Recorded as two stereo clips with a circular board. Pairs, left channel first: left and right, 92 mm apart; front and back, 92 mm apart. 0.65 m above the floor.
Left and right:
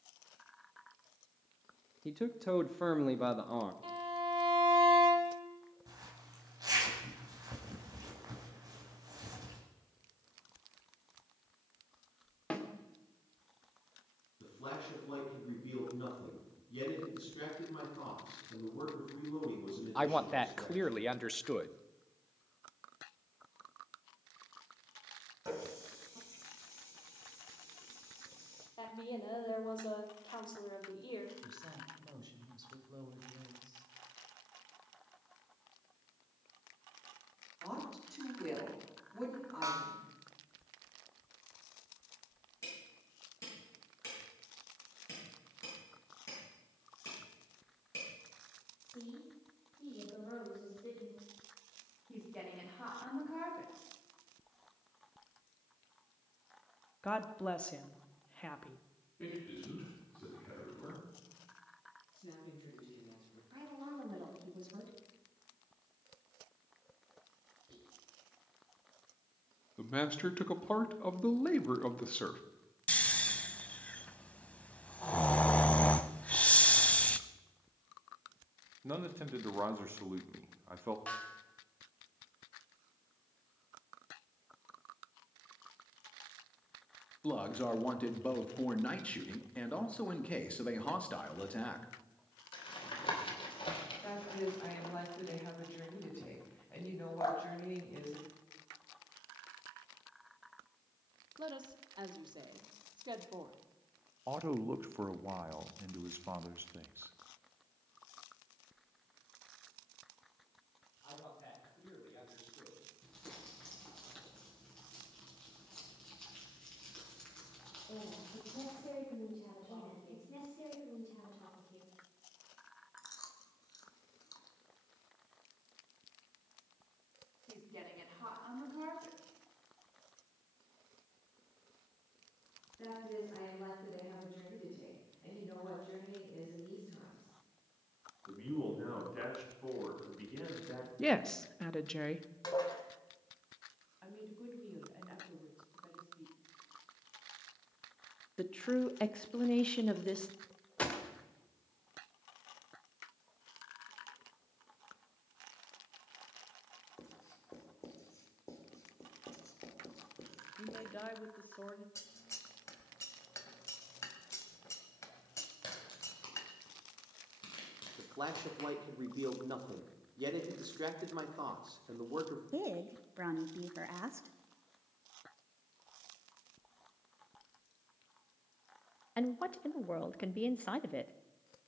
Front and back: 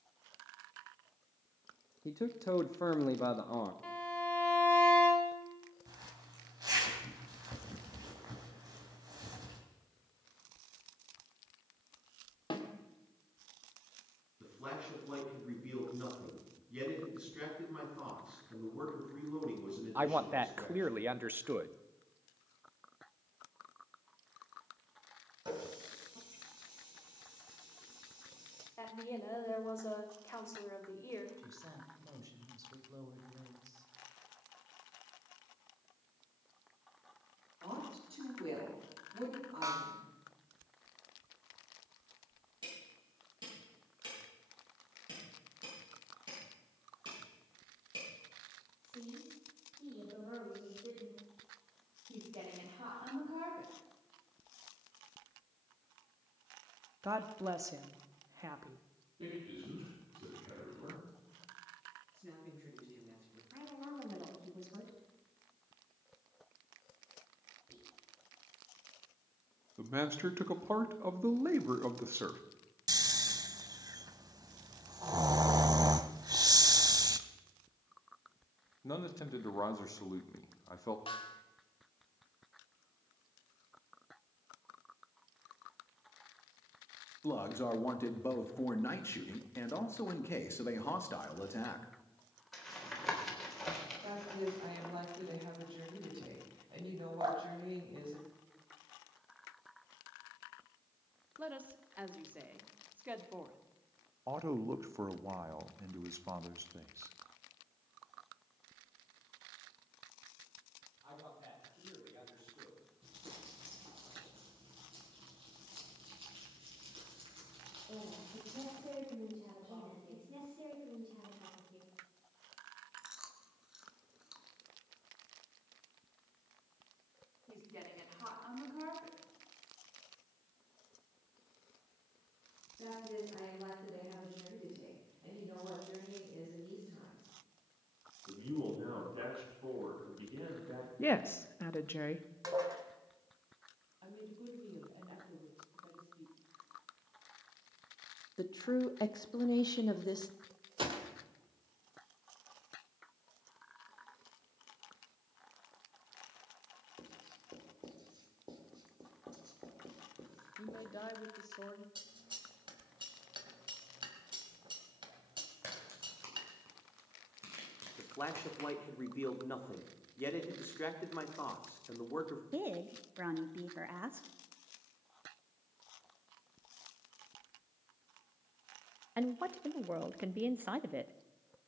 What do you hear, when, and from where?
2.0 s a man speaking: straight ahead, 0.6 m
3.8 s a violin: 80° right, 2.5 m
5.9 s a zipper: 135° right, 3 m
12.5 s a snare drum: 15° left, 2.0 m
14.4 s a man speaking: 105° left, 9 m
19.9 s a man speaking: 175° left, 0.5 m
25.4 s a running tap: 145° right, 5 m
28.8 s a woman speaking: 60° left, 2.5 m
31.4 s a woman speaking: 130° right, 2 m
37.6 s a woman speaking: 175° right, 6 m
39.6 s a snare drum: 135° right, 0.9 m
42.6 s hammering: 145° left, 10 m
48.8 s a woman speaking: 145° left, 5 m
52.1 s a woman speaking: straight behind, 3.5 m
57.0 s a woman speaking: 160° left, 0.8 m
59.2 s a man speaking: 165° left, 7.5 m
62.1 s a man speaking: 115° left, 7.5 m
63.5 s a woman speaking: 120° right, 6 m
67.7 s whispering: 125° right, 3.5 m
69.8 s a man speaking: 155° left, 0.8 m
72.9 s snoring: 160° left, 0.6 m
78.8 s a man speaking: 35° right, 0.9 m
81.1 s a snare drum: 15° left, 1.5 m
87.2 s a man speaking: 25° left, 1.3 m
92.5 s tapping: 85° left, 3 m
94.0 s a woman speaking: 160° left, 5 m
97.2 s dripping: 140° left, 2 m
101.4 s a woman speaking: 110° right, 1.2 m
104.3 s a man speaking: 140° right, 0.7 m
111.0 s a man speaking: 135° left, 7.5 m
113.0 s crumpling: 170° left, 6 m
117.9 s a woman speaking: 125° left, 4 m
119.7 s a woman speaking: 150° left, 8.5 m
123.0 s chewing: 100° left, 1.1 m
127.5 s a woman speaking: 125° right, 6 m
132.8 s a woman speaking: 150° left, 8.5 m
138.3 s a man speaking: 175° right, 5.5 m
141.0 s a woman speaking: 15° left, 0.7 m
142.4 s dishes clattering: 130° left, 1.7 m
144.0 s a woman speaking: 165° right, 3.5 m
148.4 s a woman speaking: 15° left, 0.8 m
150.8 s a gunshot: 165° left, 1.7 m
157.0 s writing: 145° left, 2.0 m
160.6 s a woman speaking: 25° left, 1.2 m
161.9 s scissors: 150° left, 1.5 m
165.6 s a crack: 120° left, 3.5 m
168.0 s a man speaking: 65° right, 1.6 m
172.5 s a woman speaking: 130° right, 0.8 m
179.2 s a woman speaking: 145° left, 0.5 m